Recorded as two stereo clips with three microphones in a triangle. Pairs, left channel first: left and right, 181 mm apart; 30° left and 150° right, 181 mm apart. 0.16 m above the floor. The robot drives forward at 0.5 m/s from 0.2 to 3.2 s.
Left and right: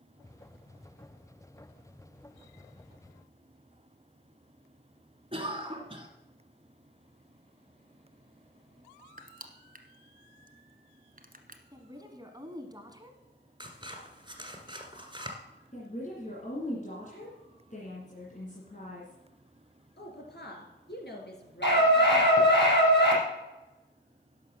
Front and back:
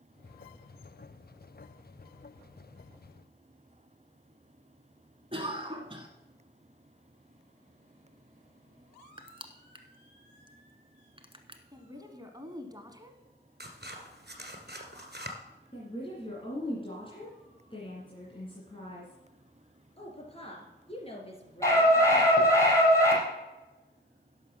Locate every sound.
5.3 s a cough: 120° right, 1.2 m
9.2 s crushing: 95° right, 1.0 m
11.7 s a woman speaking: 120° right, 1.2 m
13.6 s scissors: 155° right, 1.7 m
15.7 s a woman speaking: 75° left, 2 m
20.0 s a woman speaking: 85° left, 2.5 m
21.6 s a scream: 105° left, 6 m